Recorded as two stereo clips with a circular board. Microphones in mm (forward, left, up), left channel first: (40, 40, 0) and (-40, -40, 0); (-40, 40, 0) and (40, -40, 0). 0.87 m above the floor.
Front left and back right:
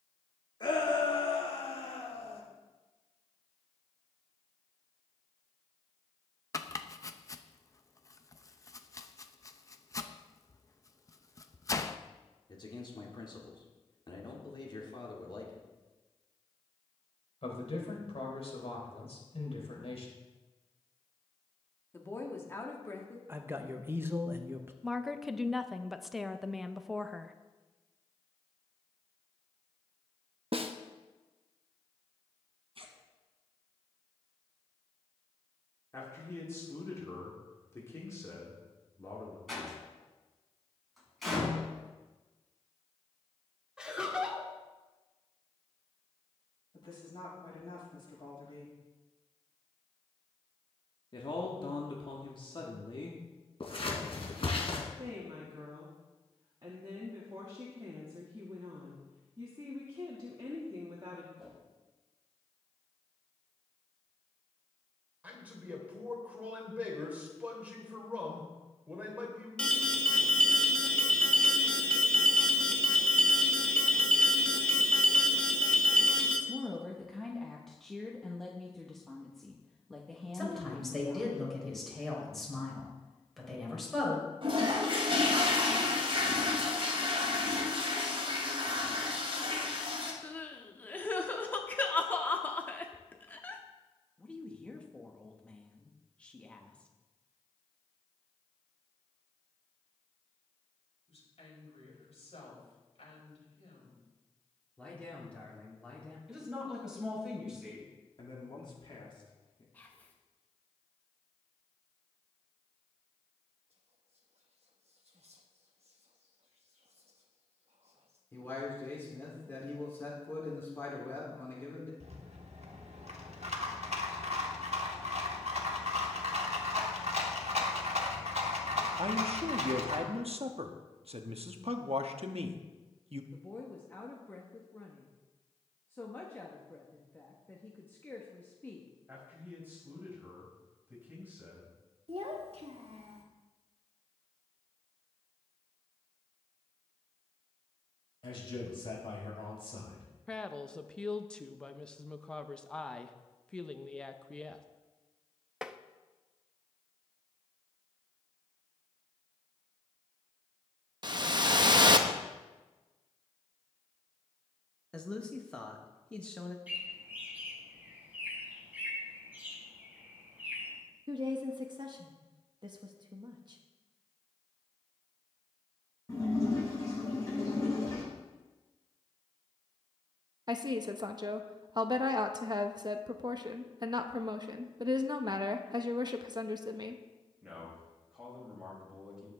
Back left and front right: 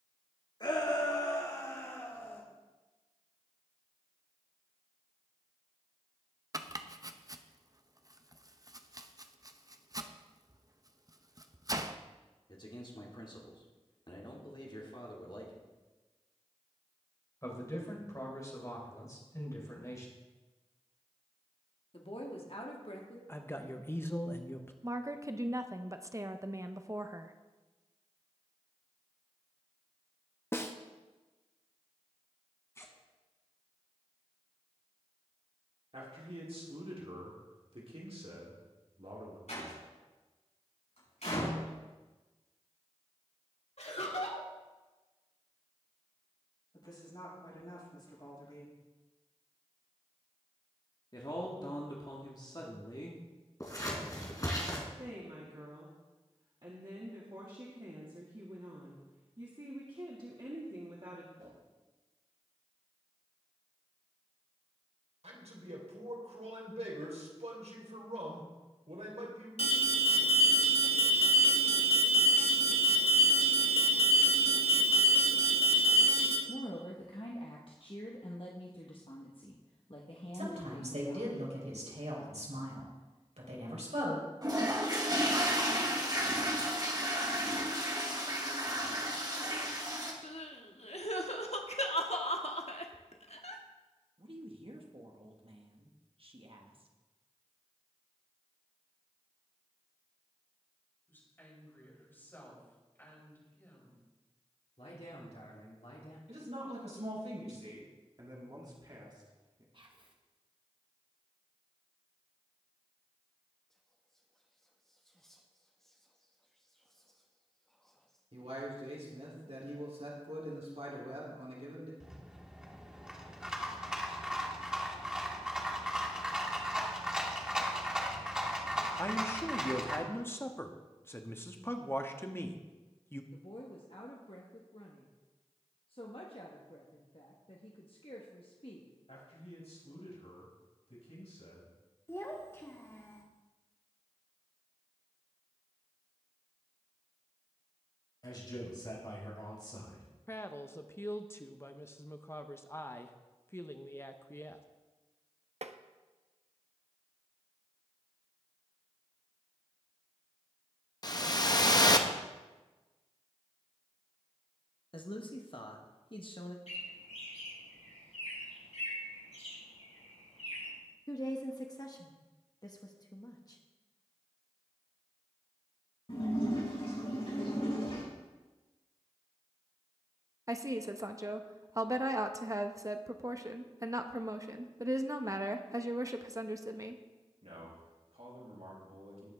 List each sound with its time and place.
0.6 s a shout: 90° left, 2 m; by 2.4 s 70° left, 3 m
6.5 s chopping: 5° right, 0.6 m
12.5 s a man speaking: 90° left, 2.5 m
17.4 s a man speaking: 75° left, 3 m
21.9 s a woman speaking: 110° left, 1.8 m
23.3 s a man speaking: straight behind, 0.9 m
24.8 s a woman speaking: 50° right, 0.6 m
30.5 s a snare drum: 160° right, 0.9 m
32.8 s tearing paper: 160° right, 1.6 m
35.9 s a man speaking: 20° right, 3 m
39.5 s a door slam: 135° left, 6 m
43.8 s laughter: 145° left, 2 m
46.7 s a woman speaking: 90° left, 5.5 m
51.1 s a man speaking: 85° left, 1.6 m
53.6 s scissors: 80° left, 2.5 m
55.0 s a woman speaking: 85° right, 1.9 m
61.4 s a whoosh: 50° right, 5 m
65.2 s a man speaking: 60° right, 3 m
69.6 s an alarm: 125° left, 1.8 m
76.5 s a woman speaking: 130° left, 1.2 m
80.3 s a woman speaking: 45° right, 4 m
84.4 s a toilet flushing: 95° right, 2 m
90.2 s crying: 120° left, 1.1 m
94.2 s a woman speaking: 35° right, 1.5 m
101.1 s a woman speaking: 65° left, 4.5 m
104.8 s a man speaking: 125° left, 3 m
106.3 s a woman speaking: 50° right, 4.5 m
108.2 s a man speaking: 5° left, 2.5 m
109.7 s whispering: 25° right, 1.3 m
113.7 s whispering: 140° right, 0.8 m
118.3 s a man speaking: 25° right, 3 m
122.0 s a rattle: 130° right, 1.7 m
129.0 s a man speaking: 155° right, 1.0 m
133.3 s a woman speaking: 115° left, 1.2 m
139.1 s a man speaking: 155° left, 5 m
142.1 s a child speaking: 155° right, 1.8 m
148.2 s a man speaking: 85° left, 4.5 m
150.3 s a woman speaking: 115° left, 0.7 m
155.6 s tapping: 50° right, 0.6 m
161.0 s a whoosh: 175° right, 0.7 m
164.9 s a man speaking: 125° left, 1.0 m
166.7 s a bird: 150° left, 2.5 m
171.1 s a woman speaking: 175° right, 1.0 m
176.1 s a splash: 105° left, 5 m
180.5 s a woman speaking: 95° right, 0.8 m
187.4 s a man speaking: 50° right, 5 m